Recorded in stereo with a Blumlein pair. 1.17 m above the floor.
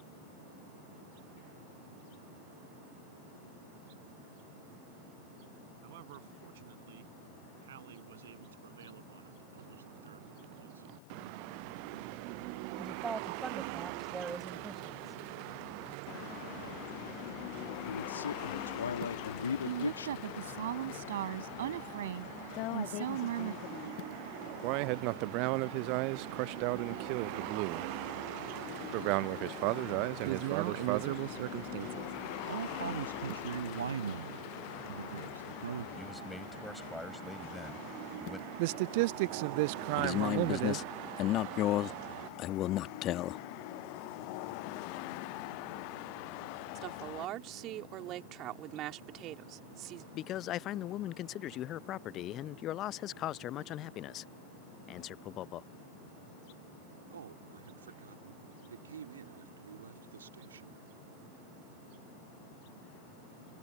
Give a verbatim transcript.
However, fortunately, Hallie was able to prevail upon it. In the fall to thunderclaps, there is impatience. Looked up at the solemn stars, unafraid, though I so murmured. Why had not the brown of his eyes crushed out and killed the blue? For brown were his father's eyes and his father's father's circumstances. He was made to our squire's lady then. With the statistics of this crime is my business, and not yours. I will not tell. Stuff a large sea or lake trout with mashed potatoes. Seas because I find the woman considers you her property, and your loss has caused her much unhappiness. Answer Popopo. Oh, I forgot. They came in and left the station.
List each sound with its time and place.
5.8 s a man speaking: 50° right; by 10.9 s 75° right
12.8 s a woman speaking: 10° right
17.9 s a man speaking: 70° left
19.6 s a woman speaking: 60° right
22.5 s a woman speaking: 40° left
24.6 s a man speaking: 45° right
30.2 s a man speaking: 50° right
32.5 s a man speaking: 70° right
36.0 s a man speaking: 5° left
38.6 s a man speaking: 50° right
40.0 s a man speaking: 35° left
46.8 s a woman speaking: 35° right
50.1 s a man speaking: 35° left
57.1 s a man speaking: 70° right